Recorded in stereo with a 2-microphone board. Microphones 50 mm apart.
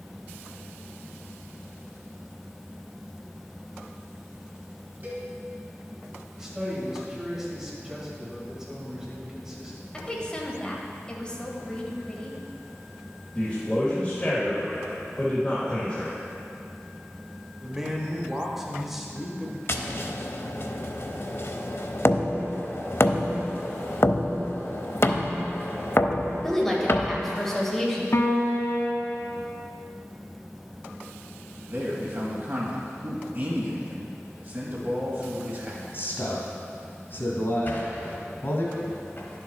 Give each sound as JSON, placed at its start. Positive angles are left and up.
{"t": 5.0, "sound": "a cowbell", "side_deg": -40, "distance_m": 3.0}
{"t": 6.4, "sound": "a man speaking", "side_deg": -10, "distance_m": 2.0}
{"t": 9.9, "sound": "a woman speaking", "side_deg": 20, "distance_m": 1.3}
{"t": 13.3, "sound": "a man speaking", "side_deg": 25, "distance_m": 1.5}
{"t": 17.6, "sound": "a man speaking", "side_deg": -5, "distance_m": 1.0}
{"t": 19.7, "sound": "tapping", "side_deg": 60, "distance_m": 0.6}
{"t": 26.4, "sound": "a woman speaking", "side_deg": 5, "distance_m": 1.5}
{"t": 28.1, "sound": "a piano", "side_deg": 75, "distance_m": 1.1}
{"t": 31.7, "sound": "a man speaking", "side_deg": -40, "distance_m": 2.0}
{"t": 35.9, "sound": "a man speaking", "side_deg": 55, "distance_m": 2.0}
{"t": 37.6, "sound": "a sliding door", "side_deg": 45, "distance_m": 1.4}